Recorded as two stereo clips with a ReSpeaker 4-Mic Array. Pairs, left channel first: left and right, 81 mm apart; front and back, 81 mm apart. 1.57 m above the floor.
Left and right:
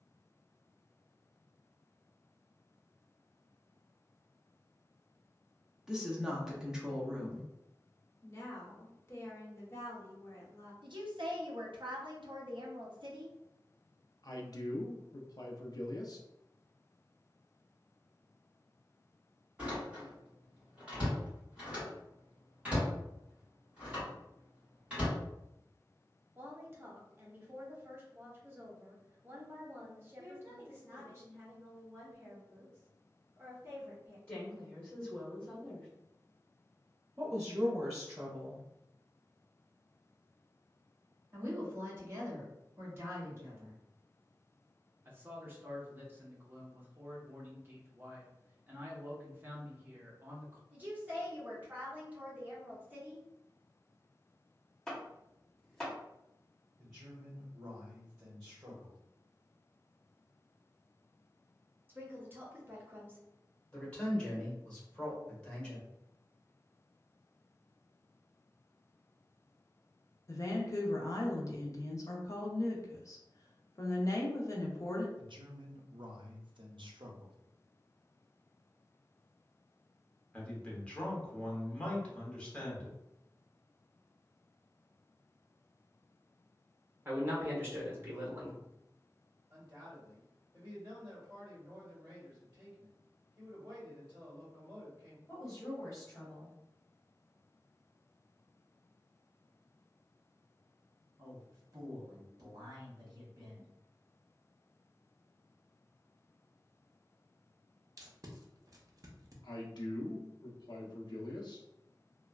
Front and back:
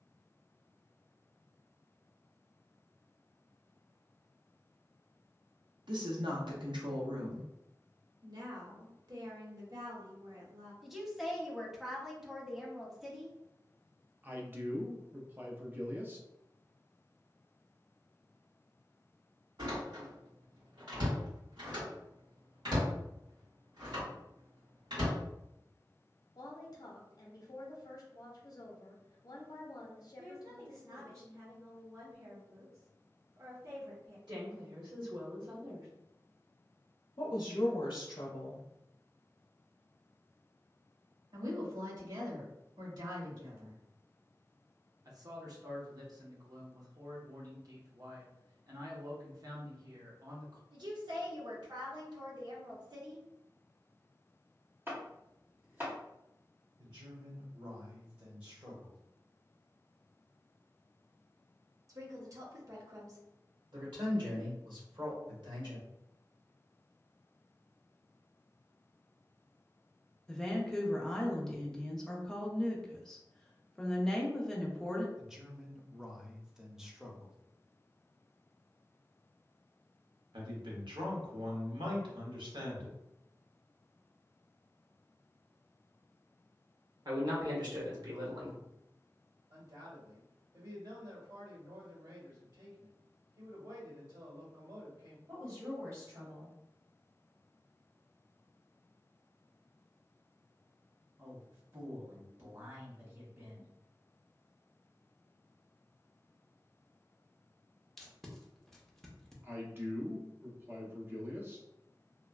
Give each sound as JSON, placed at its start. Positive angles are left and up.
{"t": 5.9, "sound": "a woman speaking", "azimuth_deg": -170, "distance_m": 0.7}
{"t": 8.2, "sound": "a woman speaking", "azimuth_deg": 145, "distance_m": 1.0}
{"t": 10.8, "sound": "a woman speaking", "azimuth_deg": -95, "distance_m": 0.7}
{"t": 14.2, "sound": "a man speaking", "azimuth_deg": 115, "distance_m": 0.5}
{"t": 19.6, "sound": "a door slam", "azimuth_deg": -165, "distance_m": 1.8}
{"t": 26.4, "sound": "a woman speaking", "azimuth_deg": -30, "distance_m": 0.8}
{"t": 30.2, "sound": "a woman speaking", "azimuth_deg": -145, "distance_m": 0.8}
{"t": 34.3, "sound": "a woman speaking", "azimuth_deg": 165, "distance_m": 1.4}
{"t": 37.2, "sound": "a woman speaking", "azimuth_deg": -25, "distance_m": 0.7}
{"t": 41.3, "sound": "a woman speaking", "azimuth_deg": -150, "distance_m": 1.5}
{"t": 45.0, "sound": "a man speaking", "azimuth_deg": -150, "distance_m": 0.8}
{"t": 50.7, "sound": "a woman speaking", "azimuth_deg": -160, "distance_m": 1.1}
{"t": 54.9, "sound": "chopping", "azimuth_deg": 165, "distance_m": 1.6}
{"t": 56.8, "sound": "a man speaking", "azimuth_deg": -140, "distance_m": 1.0}
{"t": 61.9, "sound": "a woman speaking", "azimuth_deg": -145, "distance_m": 0.7}
{"t": 63.7, "sound": "a man speaking", "azimuth_deg": 165, "distance_m": 1.4}
{"t": 70.3, "sound": "a woman speaking", "azimuth_deg": 80, "distance_m": 0.6}
{"t": 75.2, "sound": "a man speaking", "azimuth_deg": -95, "distance_m": 0.5}
{"t": 80.3, "sound": "a man speaking", "azimuth_deg": 165, "distance_m": 1.0}
{"t": 87.0, "sound": "a man speaking", "azimuth_deg": -150, "distance_m": 1.1}
{"t": 89.5, "sound": "a man speaking", "azimuth_deg": -160, "distance_m": 1.8}
{"t": 95.3, "sound": "a woman speaking", "azimuth_deg": 145, "distance_m": 1.3}
{"t": 101.2, "sound": "a man speaking", "azimuth_deg": -130, "distance_m": 1.2}
{"t": 108.0, "sound": "tape being pulled", "azimuth_deg": -85, "distance_m": 0.5}
{"t": 109.4, "sound": "a man speaking", "azimuth_deg": 120, "distance_m": 0.7}